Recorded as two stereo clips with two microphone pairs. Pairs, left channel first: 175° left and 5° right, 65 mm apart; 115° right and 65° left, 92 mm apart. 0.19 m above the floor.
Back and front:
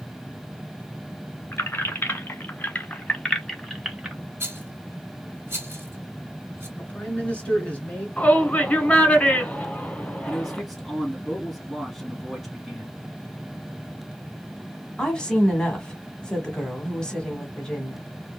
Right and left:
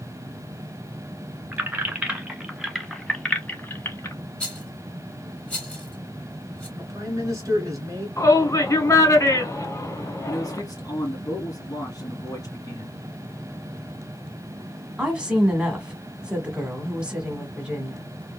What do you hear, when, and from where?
1.5 s keys jangling: 125° left, 1.5 m; by 4.2 s 80° right, 1.0 m
4.4 s a rattle: 45° right, 2 m
6.8 s a man speaking: 110° left, 2.0 m
8.2 s a shout: 130° right, 1.4 m
10.2 s a man speaking: 100° right, 2 m
15.0 s a woman speaking: 120° left, 1.2 m